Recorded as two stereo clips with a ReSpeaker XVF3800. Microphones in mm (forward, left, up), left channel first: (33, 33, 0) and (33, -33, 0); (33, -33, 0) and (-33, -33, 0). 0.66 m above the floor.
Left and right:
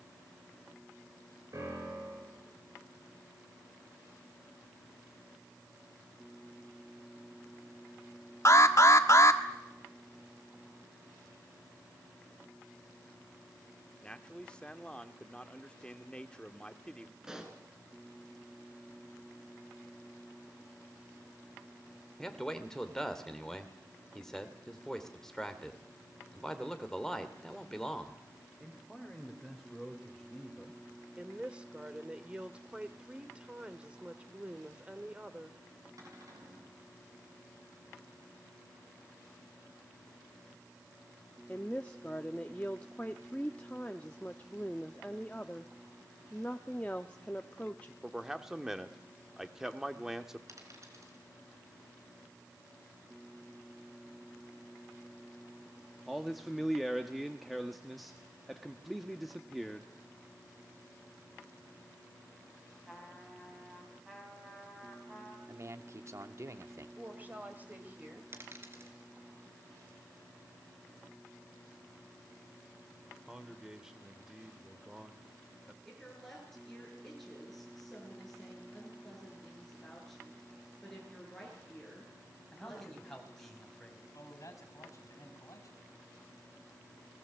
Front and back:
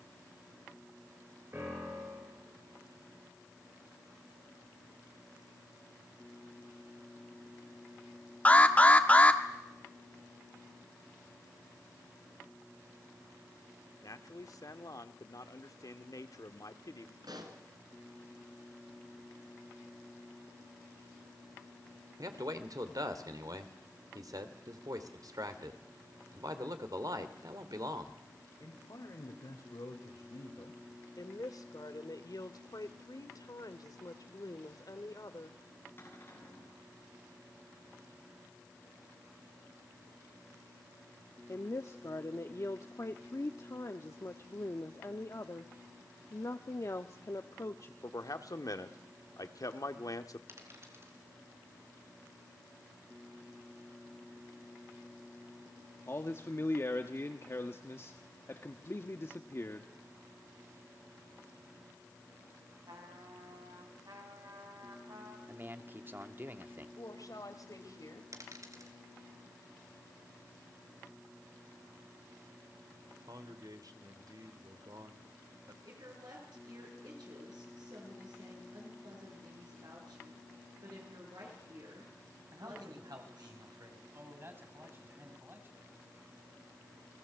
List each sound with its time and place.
1.5 s a piano: 130° right, 7.5 m
8.4 s an alarm: 60° left, 1.5 m
14.0 s a man speaking: 15° left, 1.4 m
17.2 s a pop: 170° right, 3 m
22.2 s a man speaking: 170° left, 2.5 m
28.6 s a man speaking: 5° right, 3 m
31.2 s a woman speaking: 15° right, 1.9 m
36.0 s a cupboard door: 55° right, 7 m
41.5 s a woman speaking: 20° left, 0.9 m
48.0 s a man speaking: 10° right, 1.6 m
50.5 s a dropped coin: 130° right, 3.5 m
56.1 s a man speaking: straight ahead, 1.3 m
62.9 s a trumpet: straight behind, 6 m
65.5 s a man speaking: 125° right, 1.1 m
67.0 s a woman speaking: 25° right, 4 m
68.3 s a dropped coin: 145° right, 3 m
73.3 s a man speaking: 170° right, 2.5 m
75.8 s a woman speaking: 175° left, 10 m
82.5 s a man speaking: 170° left, 5 m
84.1 s a man speaking: 125° left, 5.5 m